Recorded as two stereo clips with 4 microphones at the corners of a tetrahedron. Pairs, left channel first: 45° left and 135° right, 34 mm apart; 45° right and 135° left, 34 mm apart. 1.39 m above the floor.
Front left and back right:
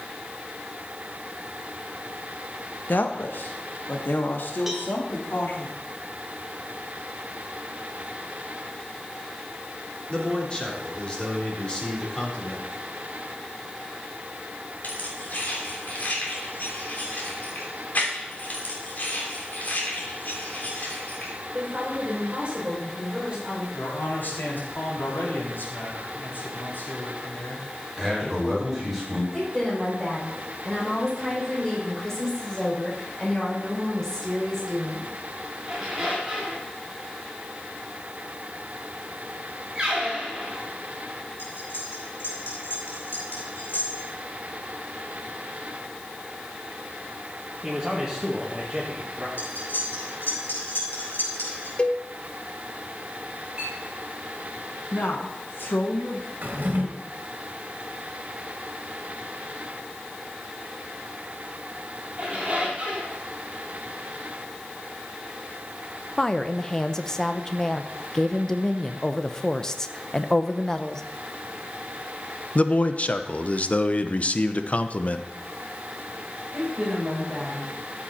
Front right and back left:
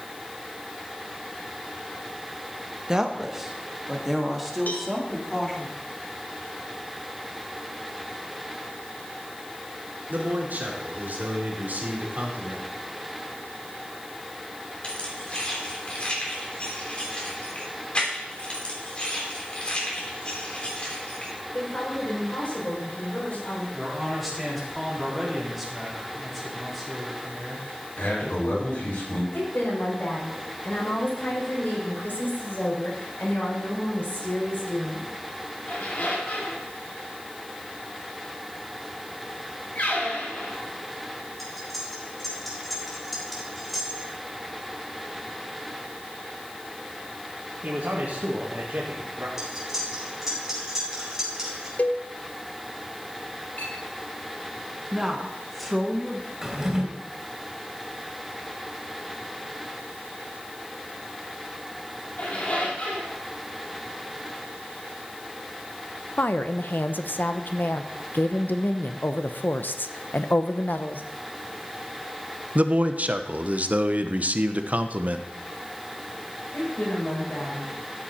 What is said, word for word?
Doubtless, but there are still some precautions. The boy chuckled as though he had received a compliment. We found it impossible to converse on... Your Honor stands palmed already in this matter, answered Monsieur le Premier. At eleven, she's swooped. They've been like that, and I'm always kind of relieved when Christmas is over and you're on a little mysterious doom. He was on his stool in a jiffy, right? Now, throw your... Fire in the hands of savage man gave him dominion over the forests and over the metals. The boy chuckled as though he had received a compliment.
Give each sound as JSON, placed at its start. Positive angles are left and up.
{"t": 2.9, "sound": "a woman speaking", "azimuth_deg": 65, "distance_m": 1.0}
{"t": 4.7, "sound": "a cowbell", "azimuth_deg": -55, "distance_m": 2.0}
{"t": 10.1, "sound": "a man speaking", "azimuth_deg": 105, "distance_m": 3.0}
{"t": 14.8, "sound": "keys jangling", "azimuth_deg": 10, "distance_m": 3.5}
{"t": 21.5, "sound": "a woman speaking", "azimuth_deg": -75, "distance_m": 6.0}
{"t": 23.7, "sound": "a man speaking", "azimuth_deg": 45, "distance_m": 4.0}
{"t": 28.0, "sound": "a man speaking", "azimuth_deg": -50, "distance_m": 6.5}
{"t": 29.3, "sound": "a woman speaking", "azimuth_deg": -30, "distance_m": 5.5}
{"t": 35.7, "sound": "a squeak", "azimuth_deg": -65, "distance_m": 5.5}
{"t": 41.4, "sound": "cutlery clinking", "azimuth_deg": 45, "distance_m": 3.5}
{"t": 47.6, "sound": "a man speaking", "azimuth_deg": 140, "distance_m": 1.9}
{"t": 49.4, "sound": "cutlery clinking", "azimuth_deg": 60, "distance_m": 4.5}
{"t": 51.8, "sound": "a cowbell", "azimuth_deg": -15, "distance_m": 0.8}
{"t": 53.6, "sound": "a clink", "azimuth_deg": -75, "distance_m": 7.5}
{"t": 54.9, "sound": "a woman speaking", "azimuth_deg": 45, "distance_m": 1.5}
{"t": 56.4, "sound": "a drawer", "azimuth_deg": -150, "distance_m": 2.5}
{"t": 62.2, "sound": "a squeak", "azimuth_deg": -85, "distance_m": 5.5}
{"t": 66.2, "sound": "a woman speaking", "azimuth_deg": -30, "distance_m": 0.7}
{"t": 72.5, "sound": "a man speaking", "azimuth_deg": 95, "distance_m": 0.8}
{"t": 76.5, "sound": "a woman speaking", "azimuth_deg": -65, "distance_m": 7.0}